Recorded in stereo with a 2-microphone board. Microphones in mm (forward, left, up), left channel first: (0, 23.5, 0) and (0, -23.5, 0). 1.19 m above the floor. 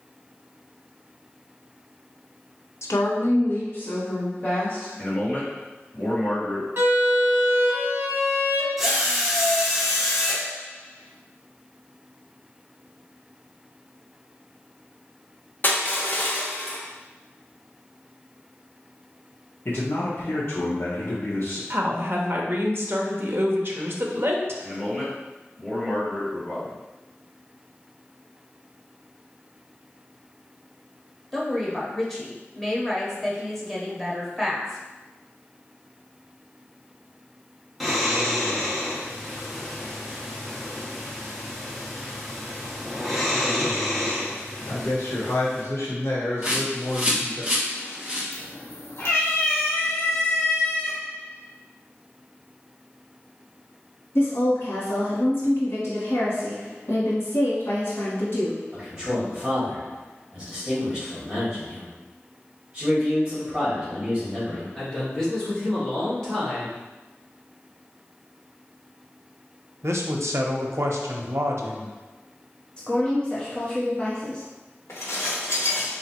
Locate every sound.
2.8 s a woman speaking: 75° left (ahead or behind), 0.6 m; by 4.9 s 35° left (ahead or behind), 2.0 m
5.0 s a man speaking: 35° left (ahead or behind), 1.4 m
6.8 s a violin: 50° right (ahead or behind), 0.7 m
8.8 s a drill: 5° right (ahead or behind), 0.9 m
15.6 s crushing: 45° left (ahead or behind), 0.8 m
19.6 s a man speaking: 60° left (ahead or behind), 0.8 m
21.7 s a woman speaking: 50° right (ahead or behind), 0.6 m
24.6 s a man speaking: 5° left (ahead or behind), 1.4 m
31.3 s a woman speaking: 5° left (ahead or behind), 0.7 m
37.8 s snoring: centre (ahead or behind), 0.9 m
44.7 s a man speaking: 80° left, 1.2 m
46.4 s a bird: 25° right (ahead or behind), 1.7 m
48.3 s a cat meowing: 70° left (ahead or behind), 1.4 m
54.1 s a woman speaking: 60° left (ahead or behind), 1.2 m
58.7 s a man speaking: 10° right (ahead or behind), 1.9 m
64.8 s a man speaking: 15° left (ahead or behind), 1.5 m
69.8 s a man speaking: 70° right (ahead or behind), 0.6 m
72.8 s a woman speaking: 20° left (ahead or behind), 0.7 m
74.9 s dishes clattering: 85° left, 1.1 m